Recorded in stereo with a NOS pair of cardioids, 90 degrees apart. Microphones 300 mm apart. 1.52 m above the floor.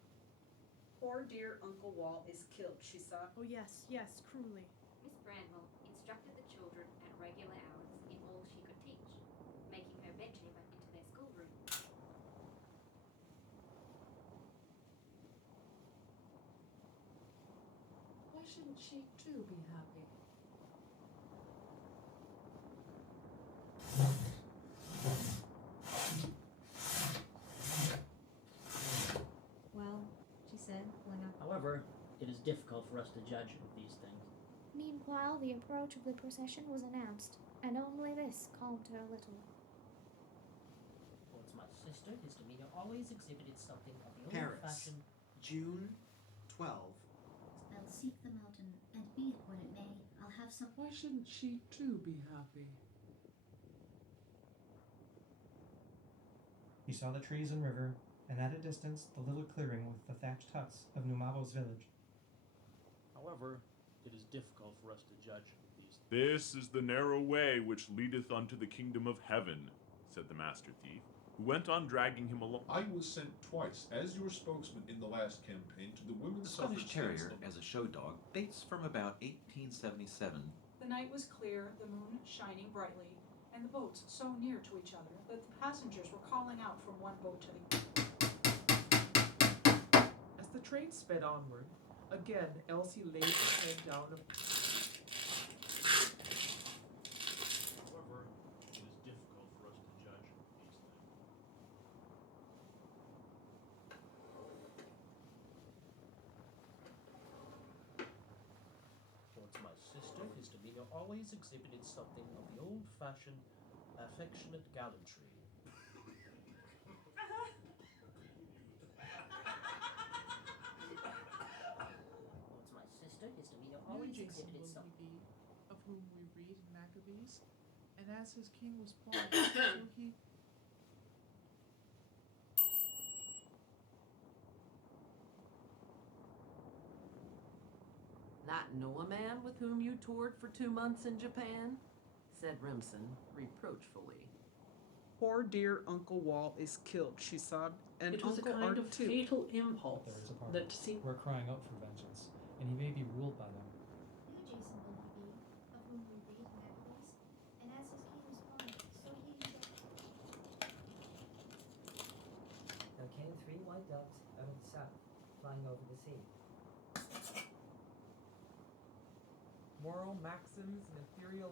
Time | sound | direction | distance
1.0 | a woman speaking | 55° left | 2.5 m
3.4 | a woman speaking | 40° left | 0.7 m
5.0 | a woman speaking | 60° left | 2 m
11.7 | a camera shutter | 60° left | 1.8 m
18.3 | a woman speaking | 40° left | 1.8 m
23.8 | a whoosh | 45° left | 1.8 m
29.7 | a woman speaking | 50° left | 1.0 m
31.4 | a man speaking | 40° left | 0.8 m
34.7 | a woman speaking | 30° right | 0.6 m
41.3 | a man speaking | 20° left | 1.4 m
44.3 | a man speaking | 40° left | 1.4 m
47.7 | a woman speaking | 50° left | 3 m
50.8 | a woman speaking | 45° right | 0.8 m
56.9 | a man speaking | 30° right | 1.1 m
63.1 | a man speaking | 15° right | 0.8 m
66.1 | a man speaking | 50° left | 0.5 m
72.7 | a man speaking | 40° left | 1.7 m
76.4 | a man speaking | 60° left | 1.0 m
80.8 | a woman speaking | 55° left | 2.5 m
87.7 | hammering | 60° left | 1.7 m
90.4 | a woman speaking | 65° right | 1.0 m
93.2 | crushing | 15° right | 0.9 m
97.8 | a man speaking | 70° left | 2 m
103.9 | a drawer | 65° left | 2.5 m
109.3 | a man speaking | 15° left | 1.2 m
115.6 | laughter | 50° left | 2 m
122.5 | a man speaking | 60° left | 1.2 m
123.9 | a woman speaking | 50° right | 0.7 m
129.1 | throat clearing | 60° left | 2 m
132.6 | a chime | 40° left | 1.2 m
138.4 | a woman speaking | 55° right | 0.8 m
145.2 | a woman speaking | 60° left | 0.6 m
148.1 | a woman speaking | 50° left | 1.5 m
149.9 | a man speaking | 20° right | 1.1 m
154.2 | a woman speaking | 55° right | 1.3 m
158.6 | crumpling | 20° left | 0.6 m
163.0 | a man speaking | 65° right | 1.5 m
166.9 | writing | 20° left | 1.3 m
169.8 | a woman speaking | 5° right | 1.1 m